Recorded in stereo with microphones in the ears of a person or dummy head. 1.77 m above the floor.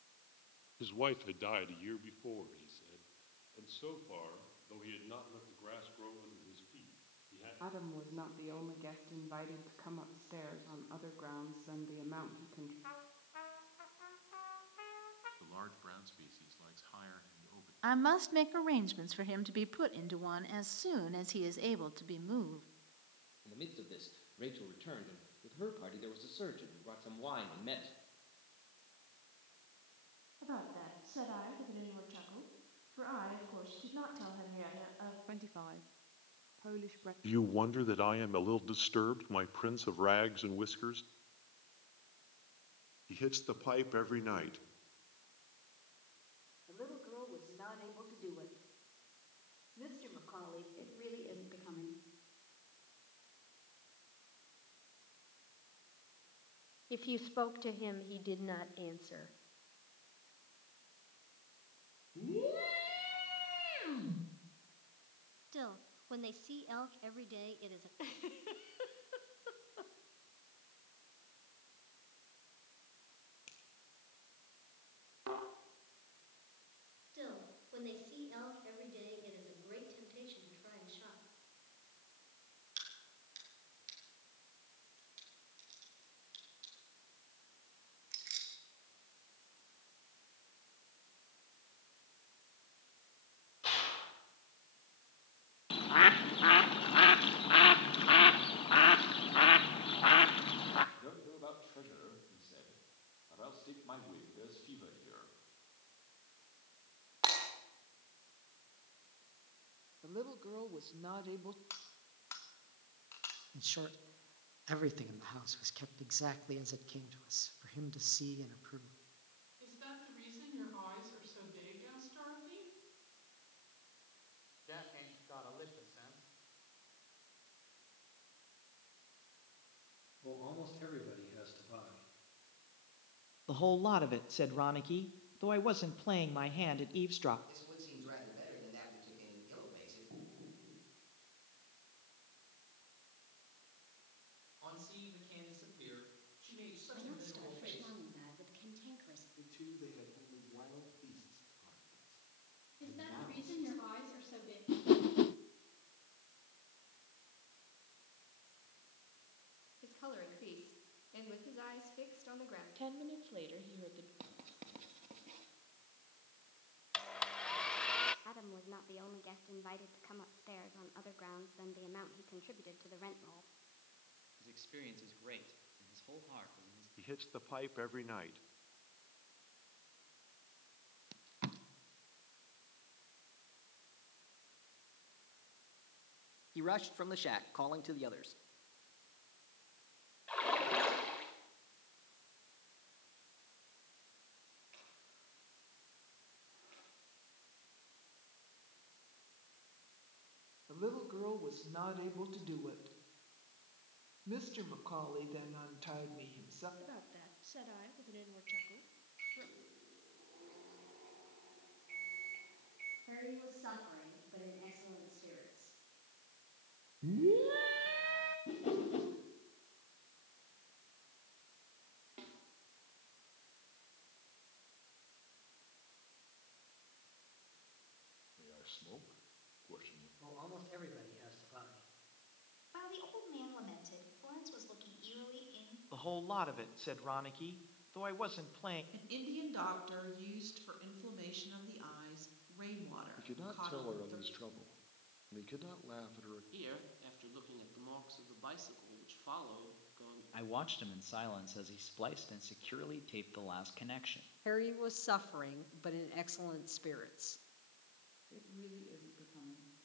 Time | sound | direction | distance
0.8 | a man speaking | 55° left (ahead or behind) | 0.5 m
7.6 | a woman speaking | 15° right (ahead or behind) | 1.6 m
12.8 | a trumpet | 50° left (ahead or behind) | 3 m
15.4 | a man speaking | 75° right (ahead or behind) | 1.8 m
17.8 | a woman speaking | 55° right (ahead or behind) | 0.5 m
23.4 | a man speaking | 30° left (ahead or behind) | 2 m
30.4 | a woman speaking | 75° right (ahead or behind) | 3 m
35.3 | a woman speaking | 55° right (ahead or behind) | 0.6 m
37.2 | a man speaking | 30° left (ahead or behind) | 0.5 m
43.1 | a man speaking | 85° left | 1.2 m
46.7 | a woman speaking | 5° left (ahead or behind) | 4.5 m
50.8 | a woman speaking | 15° left (ahead or behind) | 5 m
56.9 | a woman speaking | 20° left (ahead or behind) | 1.1 m
62.1 | a scream | 40° left (ahead or behind) | 4.5 m
65.5 | a woman speaking | 70° right (ahead or behind) | 0.9 m
68.0 | a giggle | 40° left (ahead or behind) | 1.3 m
73.5 | a finger snap | 35° left (ahead or behind) | 2.5 m
75.3 | a thud | 70° right (ahead or behind) | 6 m
77.1 | a woman speaking | 50° right (ahead or behind) | 7 m
82.8 | a crack | 40° right (ahead or behind) | 7.5 m
88.1 | keys jangling | 55° right (ahead or behind) | 1.9 m
93.6 | a gunshot | 35° left (ahead or behind) | 9 m
95.7 | a bird | 25° left (ahead or behind) | 0.9 m
101.0 | a man speaking | 25° left (ahead or behind) | 4.5 m
107.2 | breaking glass | 20° right (ahead or behind) | 2 m
110.0 | a woman speaking | 25° right (ahead or behind) | 1.3 m
111.7 | cutlery clinking | 20° left (ahead or behind) | 2.5 m
113.5 | a man speaking | 70° right (ahead or behind) | 1.2 m
119.6 | a woman speaking | 70° right (ahead or behind) | 9.5 m
124.7 | a man speaking | 15° left (ahead or behind) | 5 m
130.2 | a man speaking | 55° left (ahead or behind) | 3.5 m
133.5 | a man speaking | 65° left (ahead or behind) | 0.8 m
137.5 | a man speaking | 85° right | 8 m
140.1 | knocking | 65° right (ahead or behind) | 9.5 m
144.6 | a man speaking | 65° right (ahead or behind) | 8.5 m
146.9 | a woman speaking | 45° right (ahead or behind) | 4.5 m
149.4 | a man speaking | 80° left | 5 m
152.8 | a woman speaking | 55° left (ahead or behind) | 5.5 m
154.7 | a whoosh | 60° left (ahead or behind) | 0.5 m
159.8 | a woman speaking | 70° left (ahead or behind) | 4 m
162.8 | a woman speaking | 30° right (ahead or behind) | 3 m
164.2 | writing | 35° right (ahead or behind) | 2 m
166.9 | a blender | 5° left (ahead or behind) | 0.6 m
168.2 | a woman speaking | 15° left (ahead or behind) | 1.3 m
174.4 | a man speaking | 45° right (ahead or behind) | 2.5 m
177.0 | a man speaking | 5° left (ahead or behind) | 0.8 m
181.1 | tape being pulled | 50° right (ahead or behind) | 0.7 m
186.6 | a man speaking | 55° left (ahead or behind) | 1.1 m
190.3 | a splash | 5° left (ahead or behind) | 4.5 m
194.7 | scissors | 55° right (ahead or behind) | 9.5 m
200.7 | a woman speaking | 30° right (ahead or behind) | 3 m
206.8 | a woman speaking | 45° right (ahead or behind) | 2.5 m
208.5 | a microwave | 45° right (ahead or behind) | 4.5 m
213.1 | a woman speaking | 80° right | 5 m
217.0 | a scream | 65° right (ahead or behind) | 1.5 m
218.5 | a whoosh | 30° left (ahead or behind) | 2.5 m
222.2 | a snare drum | 35° right (ahead or behind) | 3.5 m
228.4 | a man speaking | 25° left (ahead or behind) | 2.5 m
230.2 | a man speaking | 10° right (ahead or behind) | 5 m
232.7 | a woman speaking | 80° left | 6 m
235.9 | a man speaking | 5° left (ahead or behind) | 1.7 m
238.9 | a woman speaking | 75° right (ahead or behind) | 3.5 m
243.2 | a man speaking | centre (ahead or behind) | 1.9 m
246.5 | a woman speaking | 75° right (ahead or behind) | 3 m
250.3 | a man speaking | 30° left (ahead or behind) | 1.3 m
254.4 | a woman speaking | 80° left | 1.3 m
258.3 | a woman speaking | 15° left (ahead or behind) | 3.5 m